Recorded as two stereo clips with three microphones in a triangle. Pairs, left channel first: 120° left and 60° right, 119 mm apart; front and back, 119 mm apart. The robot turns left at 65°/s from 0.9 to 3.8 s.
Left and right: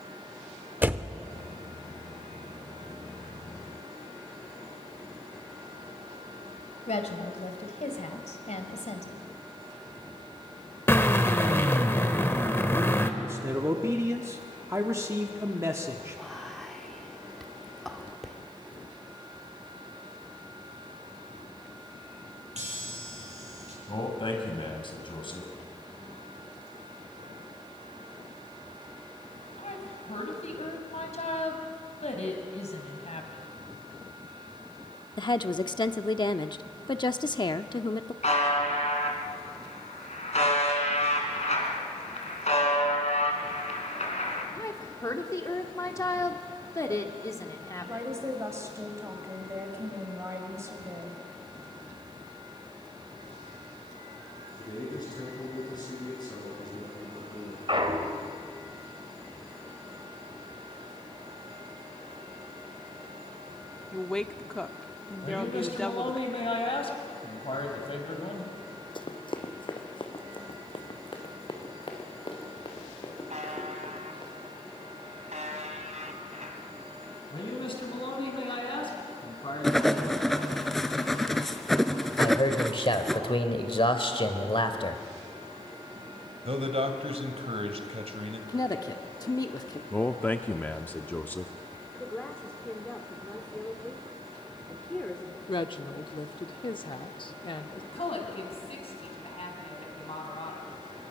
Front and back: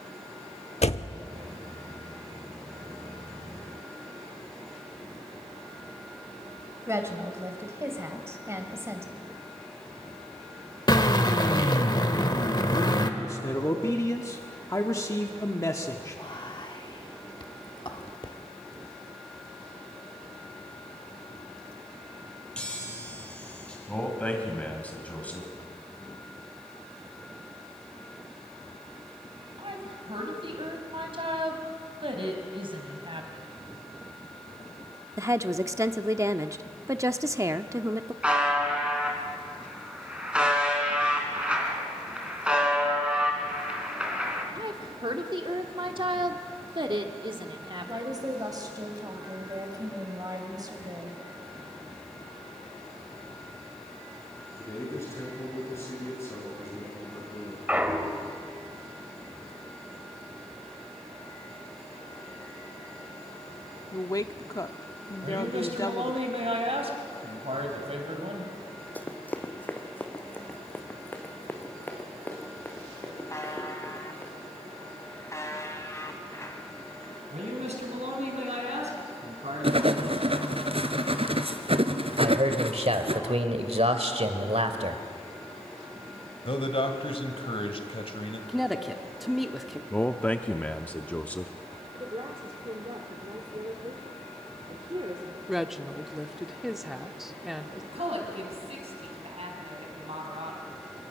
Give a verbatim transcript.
Reginald lifted his hat and assented. Instead of obedience, I received a message. Oh, thank you, ma'am, said Joseph. I've heard of the earth, my child, but it isn't inhabited. The hedge was extensively damaged, but Justice Hare, to whom it belonged. I've heard of the earth, my child, but it isn't inhabited. Right as they thus stood talking, there came in riding survey. Today is trampled with the city itself as the element of the You'll wake the cook. Are you Mister Maloney, may I ask? Inquired the favored one. Are you Mister Maloney, may I ask? Inquired the favored one. I heard him shout between exhaustion and laughter. Though the doctors encouraged Katerina Connecticut to meet with Kim. Oh, thank you, ma'am, said Joseph. The grass is turned up with nice yellow leaves. Reginald lifted his hat and his poet gives sixty to half of the Moderati.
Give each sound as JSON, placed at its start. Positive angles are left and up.
{"t": 0.8, "sound": "a door slam", "azimuth_deg": 10, "distance_m": 0.7}
{"t": 6.9, "sound": "a woman speaking", "azimuth_deg": 115, "distance_m": 2.5}
{"t": 10.9, "sound": "a drill", "azimuth_deg": 50, "distance_m": 1.4}
{"t": 13.2, "sound": "a man speaking", "azimuth_deg": -25, "distance_m": 1.2}
{"t": 16.1, "sound": "whispering", "azimuth_deg": 30, "distance_m": 1.0}
{"t": 22.6, "sound": "a chime", "azimuth_deg": -80, "distance_m": 7.5}
{"t": 23.9, "sound": "a man speaking", "azimuth_deg": 75, "distance_m": 4.0}
{"t": 29.6, "sound": "a woman speaking", "azimuth_deg": 140, "distance_m": 4.0}
{"t": 35.2, "sound": "a woman speaking", "azimuth_deg": 130, "distance_m": 0.8}
{"t": 38.2, "sound": "a buzzer", "azimuth_deg": 100, "distance_m": 4.0}
{"t": 44.5, "sound": "a woman speaking", "azimuth_deg": 170, "distance_m": 1.6}
{"t": 47.9, "sound": "a woman speaking", "azimuth_deg": -125, "distance_m": 3.5}
{"t": 54.6, "sound": "a man speaking", "azimuth_deg": 65, "distance_m": 9.0}
{"t": 57.7, "sound": "a clunk", "azimuth_deg": -105, "distance_m": 1.8}
{"t": 63.9, "sound": "a woman speaking", "azimuth_deg": 40, "distance_m": 0.7}
{"t": 65.2, "sound": "a man speaking", "azimuth_deg": 155, "distance_m": 4.0}
{"t": 69.0, "sound": "running footsteps", "azimuth_deg": 75, "distance_m": 1.6}
{"t": 73.3, "sound": "a buzzer", "azimuth_deg": -65, "distance_m": 2.5}
{"t": 77.3, "sound": "a man speaking", "azimuth_deg": 160, "distance_m": 5.5}
{"t": 79.6, "sound": "writing", "azimuth_deg": -155, "distance_m": 1.2}
{"t": 82.2, "sound": "a man speaking", "azimuth_deg": 160, "distance_m": 1.9}
{"t": 86.5, "sound": "a man speaking", "azimuth_deg": -35, "distance_m": 2.5}
{"t": 88.5, "sound": "a man speaking", "azimuth_deg": 90, "distance_m": 1.1}
{"t": 89.9, "sound": "a man speaking", "azimuth_deg": 65, "distance_m": 0.7}
{"t": 91.9, "sound": "a woman speaking", "azimuth_deg": -165, "distance_m": 1.6}
{"t": 95.5, "sound": "a woman speaking", "azimuth_deg": 95, "distance_m": 1.0}
{"t": 97.9, "sound": "a woman speaking", "azimuth_deg": 155, "distance_m": 4.5}